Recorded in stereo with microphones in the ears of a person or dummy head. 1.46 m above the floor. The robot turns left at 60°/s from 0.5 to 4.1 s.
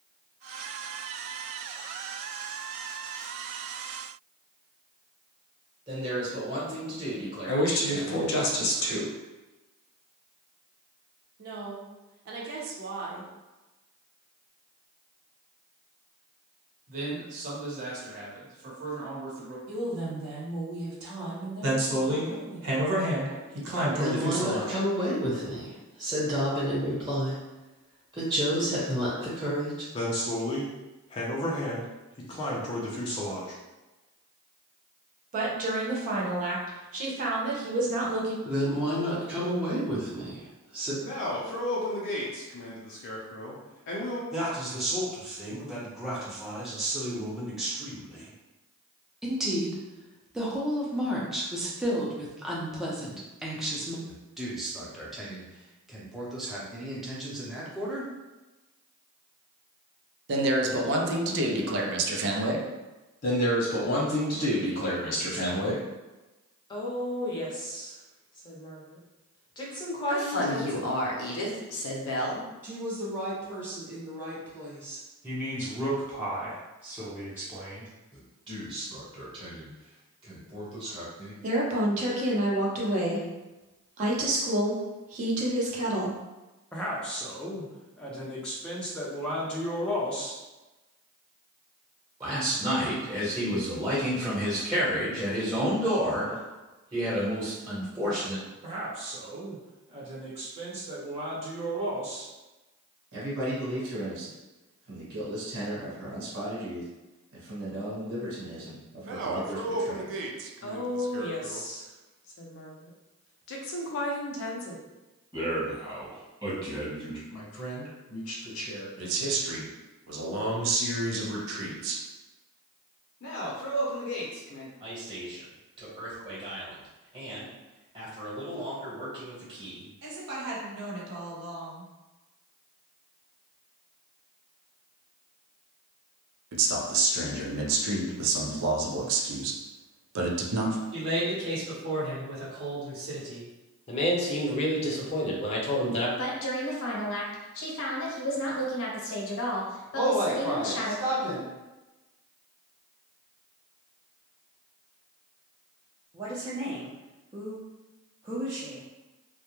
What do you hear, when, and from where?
5.9 s a man speaking: 25° right (ahead or behind), 1.1 m
7.5 s a man speaking: 75° left (ahead or behind), 0.8 m
11.4 s a woman speaking: 50° right (ahead or behind), 0.7 m
16.9 s a man speaking: 40° right (ahead or behind), 1.0 m
19.7 s a woman speaking: 75° right (ahead or behind), 1.1 m
21.6 s a man speaking: 80° right, 1.3 m
23.9 s a woman speaking: 25° right (ahead or behind), 1.1 m
29.9 s a man speaking: 25° left (ahead or behind), 0.5 m
35.3 s a woman speaking: 45° right (ahead or behind), 0.8 m
38.5 s a woman speaking: 10° right (ahead or behind), 0.7 m
41.0 s a man speaking: 65° left (ahead or behind), 0.5 m
44.3 s a man speaking: centre (ahead or behind), 0.8 m
49.2 s a woman speaking: 5° right (ahead or behind), 0.5 m
54.1 s a man speaking: centre (ahead or behind), 0.6 m
60.3 s a man speaking: 60° right (ahead or behind), 0.6 m
63.2 s a man speaking: 55° left (ahead or behind), 0.8 m
66.7 s a woman speaking: 25° left (ahead or behind), 0.6 m
70.1 s a woman speaking: 70° left (ahead or behind), 0.7 m
72.6 s a woman speaking: 10° right (ahead or behind), 1.1 m
75.2 s a man speaking: 10° right (ahead or behind), 0.7 m
78.1 s a man speaking: 25° right (ahead or behind), 1.2 m
81.4 s a woman speaking: 40° right (ahead or behind), 0.8 m
86.7 s a man speaking: 5° left (ahead or behind), 0.6 m
92.2 s a man speaking: 20° right (ahead or behind), 1.1 m
98.6 s a man speaking: 35° right (ahead or behind), 0.7 m
103.1 s a man speaking: 80° right, 1.3 m
109.0 s a man speaking: 65° right (ahead or behind), 0.6 m
110.6 s a woman speaking: 60° left (ahead or behind), 0.6 m
115.3 s a man speaking: 20° right (ahead or behind), 1.3 m
117.3 s a man speaking: 75° left (ahead or behind), 1.0 m
119.0 s a man speaking: 70° right (ahead or behind), 0.8 m
123.2 s a man speaking: 60° left (ahead or behind), 0.6 m
124.8 s a man speaking: 25° right (ahead or behind), 1.2 m
130.0 s a woman speaking: 65° right (ahead or behind), 1.1 m
136.5 s a man speaking: 80° right, 0.6 m
140.9 s a man speaking: 75° right (ahead or behind), 1.0 m
143.9 s a man speaking: 35° left (ahead or behind), 0.6 m
146.2 s a woman speaking: 75° left (ahead or behind), 0.9 m
149.9 s a man speaking: 10° right (ahead or behind), 1.2 m
156.1 s a woman speaking: 25° right (ahead or behind), 0.5 m